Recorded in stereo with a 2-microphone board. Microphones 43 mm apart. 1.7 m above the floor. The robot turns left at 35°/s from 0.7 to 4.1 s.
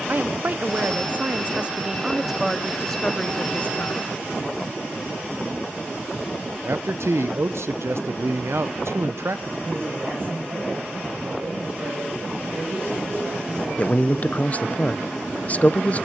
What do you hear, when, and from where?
0.1 s a woman speaking: 110° right, 0.7 m; by 4.2 s 130° left, 0.7 m
6.6 s a man speaking: 70° right (ahead or behind), 1.0 m
9.6 s a man speaking: 70° right (ahead or behind), 9.5 m
13.8 s a man speaking: 30° left (ahead or behind), 0.7 m